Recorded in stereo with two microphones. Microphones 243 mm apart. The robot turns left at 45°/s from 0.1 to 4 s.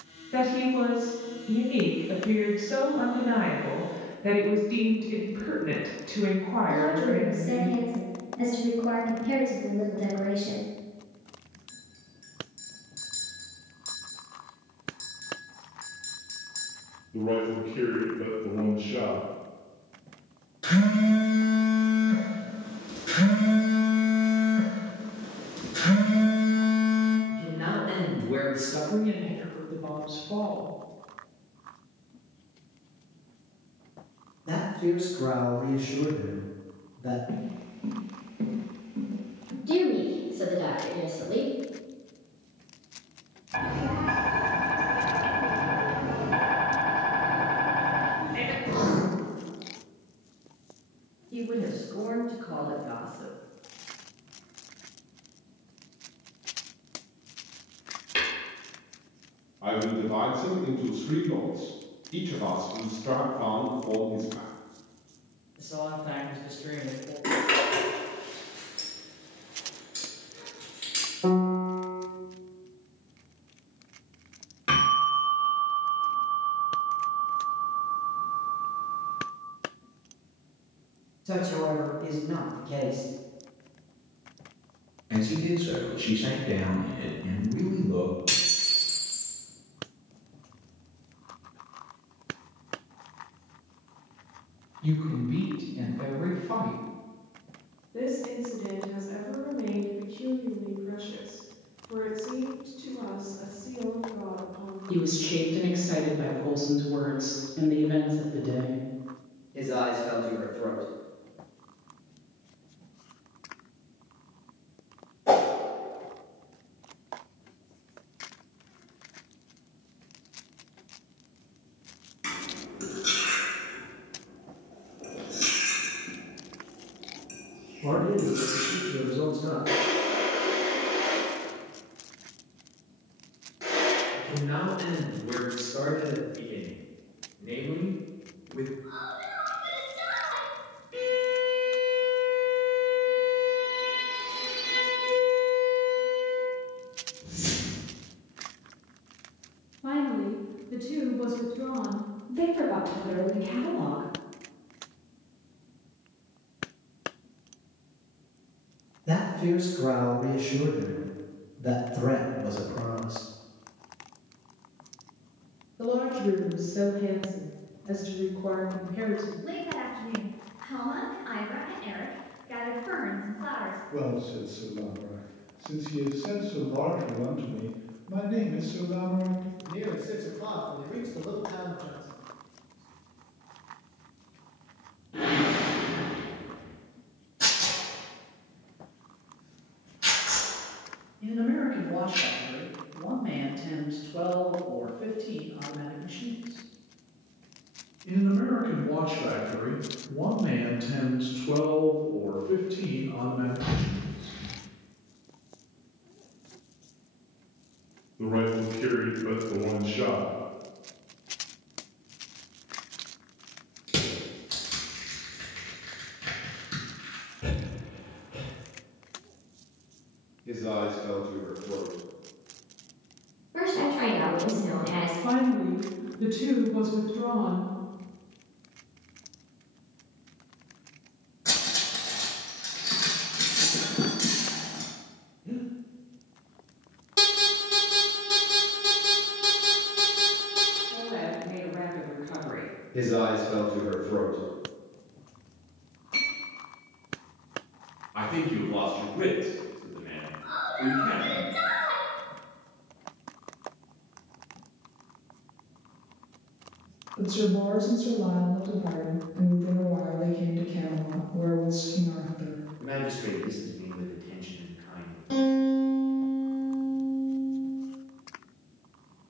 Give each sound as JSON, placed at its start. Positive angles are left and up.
{"t": 0.3, "sound": "a woman speaking", "azimuth_deg": 100, "distance_m": 1.7}
{"t": 6.7, "sound": "a woman speaking", "side_deg": -35, "distance_m": 2.0}
{"t": 11.7, "sound": "a clink", "side_deg": -30, "distance_m": 0.8}
{"t": 17.1, "sound": "a man speaking", "side_deg": 25, "distance_m": 1.8}
{"t": 20.6, "sound": "a phone buzzing", "side_deg": 20, "distance_m": 0.9}
{"t": 27.3, "sound": "a man speaking", "side_deg": 10, "distance_m": 1.7}
{"t": 28.9, "sound": "a woman speaking", "side_deg": 0, "distance_m": 1.2}
{"t": 34.5, "sound": "a man speaking", "side_deg": 20, "distance_m": 1.1}
{"t": 37.3, "sound": "footsteps", "side_deg": 10, "distance_m": 0.6}
{"t": 39.7, "sound": "a woman speaking", "side_deg": -25, "distance_m": 1.8}
{"t": 43.5, "sound": "tapping", "side_deg": -40, "distance_m": 0.7}
{"t": 48.6, "sound": "writing", "side_deg": 35, "distance_m": 1.3}
{"t": 51.3, "sound": "a woman speaking", "side_deg": -5, "distance_m": 1.1}
{"t": 58.1, "sound": "tapping", "side_deg": 40, "distance_m": 1.1}
{"t": 59.6, "sound": "a man speaking", "side_deg": -30, "distance_m": 1.7}
{"t": 65.6, "sound": "a man speaking", "side_deg": 25, "distance_m": 1.3}
{"t": 67.2, "sound": "a zipper", "side_deg": 10, "distance_m": 1.6}
{"t": 71.2, "sound": "a piano", "side_deg": -25, "distance_m": 0.5}
{"t": 74.7, "sound": "a bell", "side_deg": 25, "distance_m": 1.3}
{"t": 81.2, "sound": "a man speaking", "side_deg": 15, "distance_m": 1.6}
{"t": 85.1, "sound": "a man speaking", "side_deg": -20, "distance_m": 1.3}
{"t": 88.3, "sound": "dishes clattering", "side_deg": -25, "distance_m": 1.7}
{"t": 94.8, "sound": "a woman speaking", "side_deg": -30, "distance_m": 1.9}
{"t": 97.9, "sound": "a woman speaking", "side_deg": 20, "distance_m": 1.1}
{"t": 104.9, "sound": "a woman speaking", "side_deg": 5, "distance_m": 1.3}
{"t": 109.5, "sound": "a man speaking", "side_deg": 5, "distance_m": 1.9}
{"t": 115.3, "sound": "a whoosh", "side_deg": 10, "distance_m": 1.8}
{"t": 122.2, "sound": "cutlery clinking", "side_deg": 30, "distance_m": 0.7}
{"t": 127.8, "sound": "a man speaking", "side_deg": -20, "distance_m": 1.6}
{"t": 129.7, "sound": "a drawer", "side_deg": -15, "distance_m": 0.9}
{"t": 134.1, "sound": "a man speaking", "side_deg": -15, "distance_m": 1.5}
{"t": 138.8, "sound": "a woman speaking", "side_deg": -20, "distance_m": 1.8}
{"t": 140.9, "sound": "a violin", "side_deg": 30, "distance_m": 1.5}
{"t": 147.2, "sound": "a whoosh", "side_deg": -10, "distance_m": 1.0}
{"t": 149.8, "sound": "a woman speaking", "side_deg": 35, "distance_m": 1.5}
{"t": 152.3, "sound": "a woman speaking", "side_deg": -15, "distance_m": 1.9}
{"t": 159.1, "sound": "a man speaking", "side_deg": -35, "distance_m": 2.0}
{"t": 165.8, "sound": "a woman speaking", "side_deg": -10, "distance_m": 1.3}
{"t": 169.4, "sound": "a woman speaking", "side_deg": 5, "distance_m": 1.2}
{"t": 173.9, "sound": "a man speaking", "side_deg": 0, "distance_m": 1.3}
{"t": 179.6, "sound": "a man speaking", "side_deg": -10, "distance_m": 1.9}
{"t": 185.1, "sound": "a whoosh", "side_deg": 25, "distance_m": 0.7}
{"t": 187.4, "sound": "tearing paper", "side_deg": -65, "distance_m": 1.2}
{"t": 191.2, "sound": "a man speaking", "side_deg": 0, "distance_m": 1.7}
{"t": 198.1, "sound": "a man speaking", "side_deg": 25, "distance_m": 1.2}
{"t": 203.6, "sound": "a thud", "side_deg": -20, "distance_m": 0.7}
{"t": 208.2, "sound": "a man speaking", "side_deg": 0, "distance_m": 1.1}
{"t": 213.9, "sound": "crushing", "side_deg": -70, "distance_m": 0.9}
{"t": 217.4, "sound": "breathing", "side_deg": 35, "distance_m": 0.8}
{"t": 220.4, "sound": "a man speaking", "side_deg": 30, "distance_m": 1.8}
{"t": 223.5, "sound": "a woman speaking", "side_deg": 30, "distance_m": 1.2}
{"t": 225.2, "sound": "a woman speaking", "side_deg": -35, "distance_m": 1.9}
{"t": 231.4, "sound": "cutlery clinking", "side_deg": 15, "distance_m": 0.6}
{"t": 235.4, "sound": "breathing", "side_deg": 5, "distance_m": 0.9}
{"t": 237.2, "sound": "an alarm", "side_deg": -15, "distance_m": 1.9}
{"t": 240.9, "sound": "a woman speaking", "side_deg": 15, "distance_m": 1.2}
{"t": 242.9, "sound": "a man speaking", "side_deg": 30, "distance_m": 1.2}
{"t": 246.1, "sound": "a clink", "side_deg": 25, "distance_m": 1.6}
{"t": 248.1, "sound": "a man speaking", "side_deg": 10, "distance_m": 1.7}
{"t": 250.4, "sound": "a woman speaking", "side_deg": -5, "distance_m": 1.7}
{"t": 257.2, "sound": "a woman speaking", "side_deg": 25, "distance_m": 1.6}
{"t": 262.8, "sound": "a man speaking", "side_deg": -20, "distance_m": 1.7}
{"t": 265.3, "sound": "a guitar", "side_deg": 60, "distance_m": 1.1}